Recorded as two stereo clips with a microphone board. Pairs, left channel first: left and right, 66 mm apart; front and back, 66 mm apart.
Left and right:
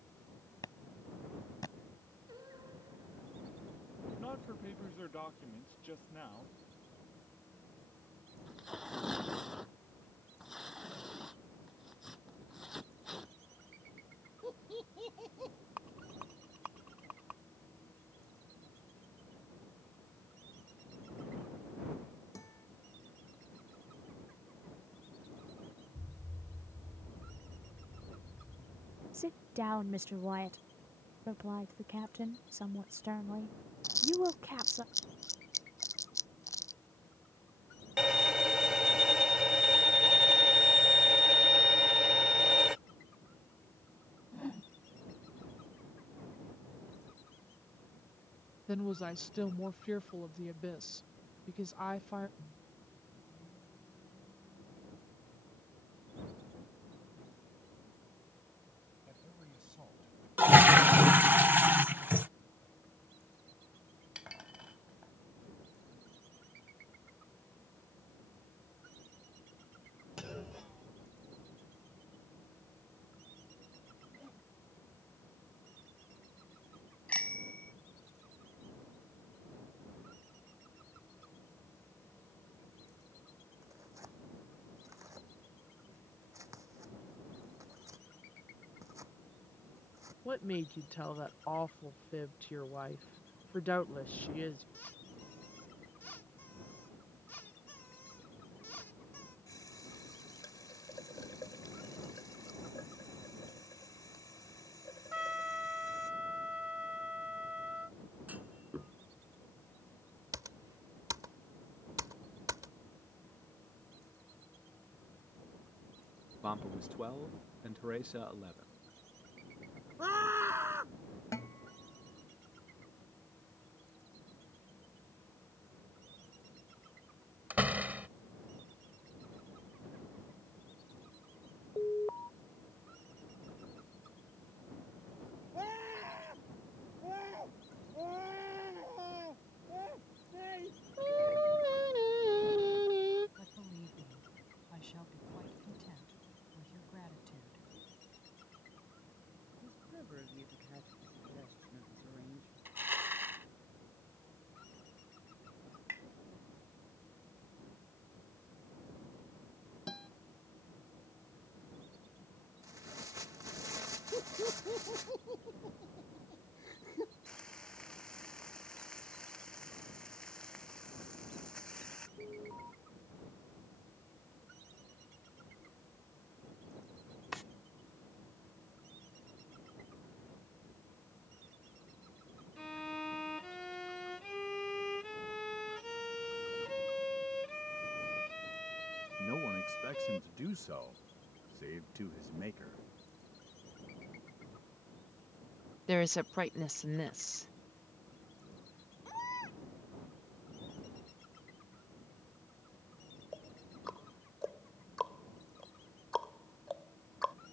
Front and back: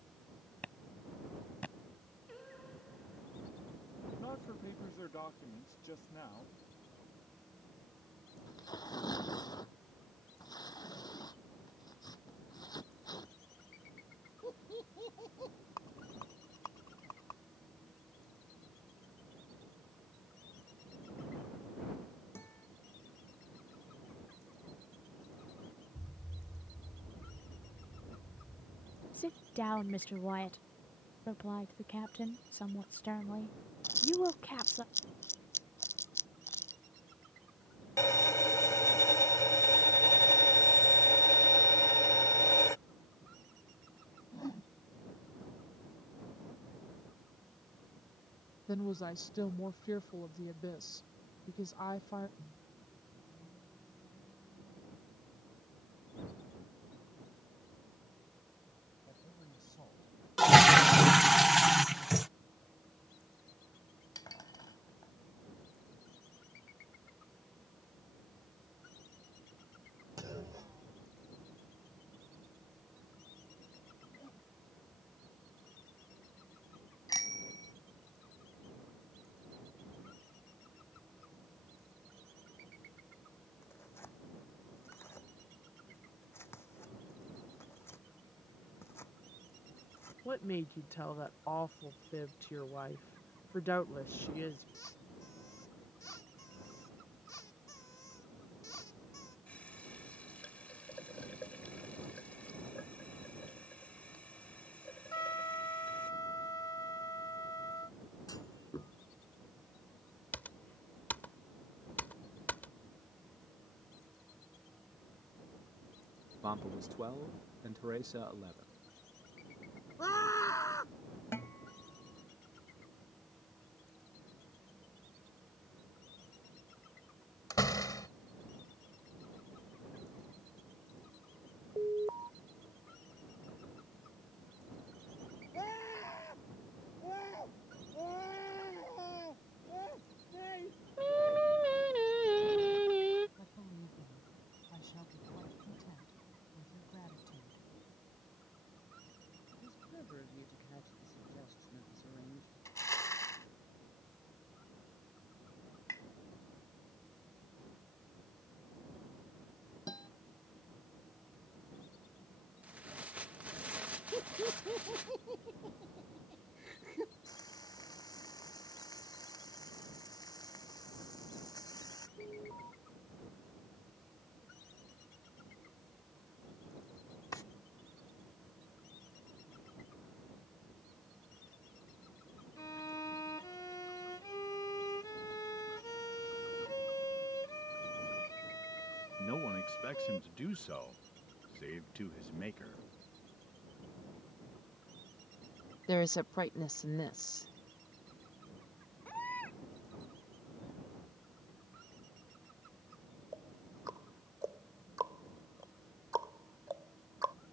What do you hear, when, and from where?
0.6 s a clap: 70° left
2.3 s singing: 80° right
4.2 s a man speaking: 25° left
8.5 s tearing paper: 5° right
14.4 s laughter: 5° right
15.8 s a rattle: 20° right
22.4 s a guitar: 50° left
25.9 s an explosion: 10° left
29.1 s a woman speaking: 55° right
33.8 s chewing: 50° left
38.0 s a violin: 10° right
44.3 s a whoosh: 20° left
48.7 s a woman speaking: 10° left
52.4 s a microwave: 55° left
59.1 s a man speaking: 10° right
60.4 s a toilet flushing: 95° right
64.2 s dishes clattering: 15° right
70.2 s a clunk: 170° right
74.1 s a whoosh: 5° right
77.1 s a bicycle bell: 20° left
83.6 s tearing paper: 50° right
90.2 s a woman speaking: 35° left
94.7 s a squeak: 30° left
99.5 s a running tap: 70° left
105.1 s a trumpet: 20° right
108.3 s a clunk: 25° right
110.3 s typing on a keyboard: 65° right
116.4 s a man speaking: 160° right
120.0 s a scream: 40° right
121.3 s a guitar: 50° left
127.5 s a door slam: 25° right
131.8 s an alarm: 150° left
135.5 s a scream: 40° right
141.0 s singing: 110° right
143.4 s a woman speaking: 10° left
149.6 s a woman speaking: 35° right
152.7 s crushing: 35° right
155.9 s tapping: 40° right
159.9 s a guitar: 10° left
162.6 s tearing paper: 115° right
164.1 s laughter: 100° left
167.2 s frying: 15° left
172.2 s an alarm: 25° right
177.3 s a drawer: straight ahead
182.6 s a violin: 10° left
189.2 s a man speaking: 70° right
195.9 s a woman speaking: straight ahead
199.1 s a baby crying: 65° left
203.3 s ticking: 170° left